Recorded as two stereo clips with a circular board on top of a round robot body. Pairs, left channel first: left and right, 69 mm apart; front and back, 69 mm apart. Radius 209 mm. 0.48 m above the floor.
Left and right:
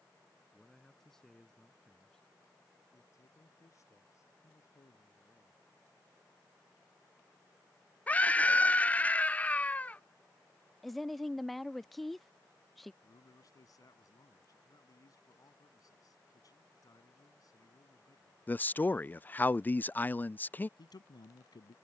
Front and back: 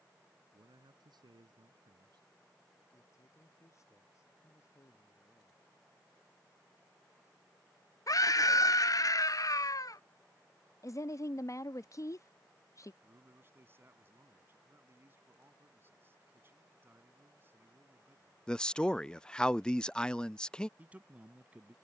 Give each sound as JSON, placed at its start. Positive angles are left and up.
{"t": 0.5, "sound": "a man speaking", "azimuth_deg": 175}
{"t": 2.9, "sound": "a man speaking", "azimuth_deg": 45}
{"t": 8.1, "sound": "a scream", "azimuth_deg": 25}
{"t": 10.8, "sound": "a woman speaking", "azimuth_deg": 0}
{"t": 13.0, "sound": "a man speaking", "azimuth_deg": 120}
{"t": 18.5, "sound": "a man speaking", "azimuth_deg": 65}
{"t": 20.8, "sound": "a man speaking", "azimuth_deg": 110}